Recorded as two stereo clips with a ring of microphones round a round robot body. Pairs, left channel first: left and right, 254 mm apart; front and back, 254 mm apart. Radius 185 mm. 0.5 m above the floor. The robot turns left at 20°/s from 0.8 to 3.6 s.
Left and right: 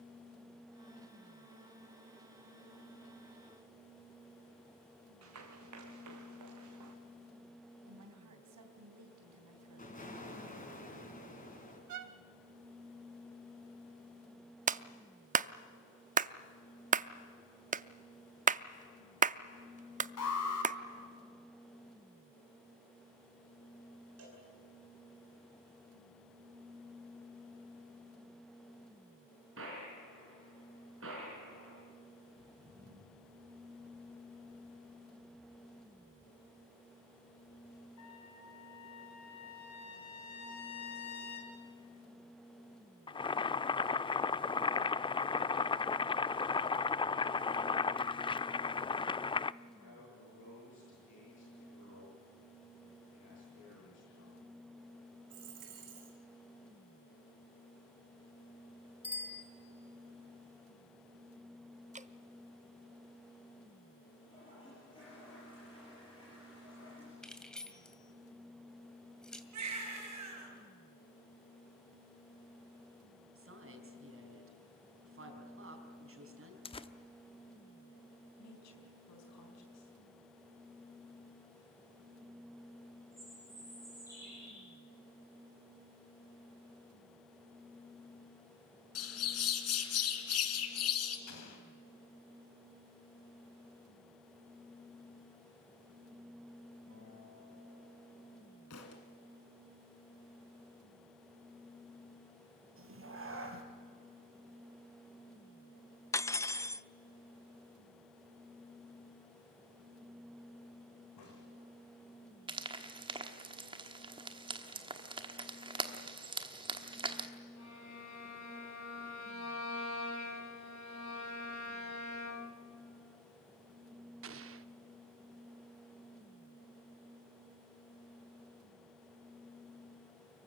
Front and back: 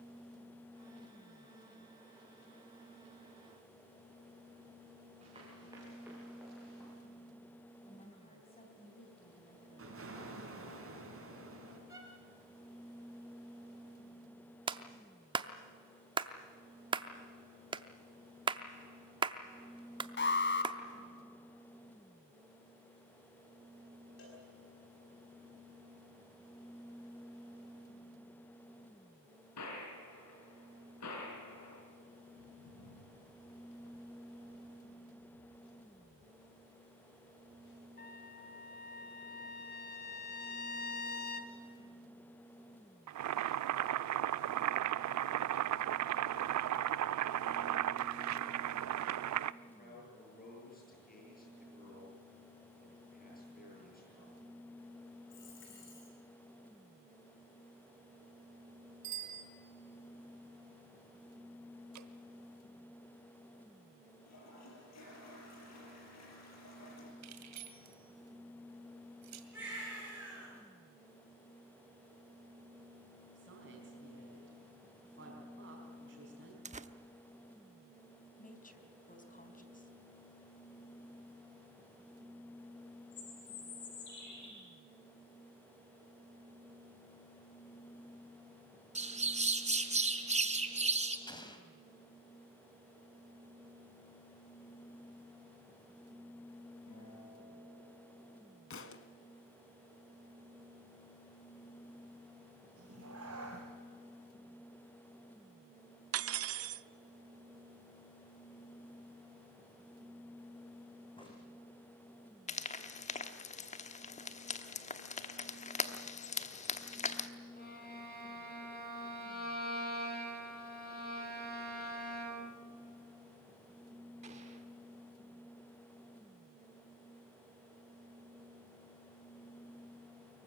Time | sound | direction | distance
5.2 | running footsteps | 105° right | 3 m
7.8 | a woman speaking | 75° right | 3 m
9.8 | an explosion | 150° left | 6 m
11.9 | a violin | 100° right | 1.0 m
14.7 | a clap | 120° right | 0.5 m
20.2 | an alarm | 45° left | 2.5 m
24.2 | a cowbell | 50° right | 5 m
29.6 | a gunshot | 35° right | 3.5 m
32.4 | footsteps | 30° right | 2.5 m
38.0 | a trumpet | 50° left | 3 m
43.1 | boiling | 165° left | 0.5 m
49.6 | a man speaking | 55° left | 9.5 m
55.3 | a dropped coin | 60° right | 2.5 m
59.0 | a bicycle bell | 175° left | 8.5 m
61.9 | dripping | 155° right | 0.8 m
64.2 | a toilet flushing | 15° left | 6.5 m
67.2 | keys jangling | straight behind | 2.5 m
69.5 | a baby crying | 95° right | 6 m
73.3 | a woman speaking | 125° right | 4.5 m
76.7 | tearing paper | 145° left | 1.0 m
78.4 | a woman speaking | 60° left | 4 m
83.1 | a bird | 10° left | 8.5 m
89.0 | a bird | 115° left | 1.8 m
91.3 | an explosion | 75° left | 3.5 m
96.9 | a guitar | 20° right | 5.5 m
98.7 | a thud | 40° left | 1.5 m
102.8 | a cat meowing | 125° right | 3 m
106.1 | cutlery clinking | 170° left | 0.7 m
111.2 | a crack | 70° left | 7 m
112.5 | frying | 35° right | 1.1 m
117.6 | a violin | 55° left | 8 m
124.2 | an explosion | 115° right | 0.8 m